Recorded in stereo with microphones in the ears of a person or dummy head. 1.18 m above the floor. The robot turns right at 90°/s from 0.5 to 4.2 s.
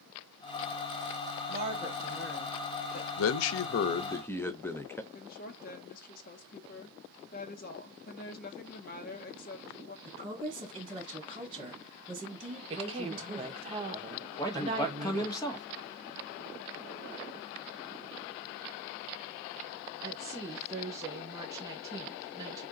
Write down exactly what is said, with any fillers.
Margaret demurred. Then she heard that he had been a cat. In short then, Mistress Housekeeper, that is all, and there is nothing the matter except what... The progress of intellectual culture was indeed breaking to it. Why didn't Buck come himself? At sea, Thursday, March nineteenth, nineteen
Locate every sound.
1.5 s a woman speaking: 65° right, 0.8 m; by 3.1 s 80° left, 0.8 m
3.2 s a man speaking: 80° left, 0.5 m; by 5.0 s 175° left, 0.5 m
5.1 s a woman speaking: 55° left (ahead or behind), 1.1 m
10.1 s a woman speaking: 25° right (ahead or behind), 2.5 m
12.7 s a woman speaking: 30° right (ahead or behind), 1.0 m
14.4 s a man speaking: 20° left (ahead or behind), 1.2 m
20.0 s a woman speaking: 20° right (ahead or behind), 1.8 m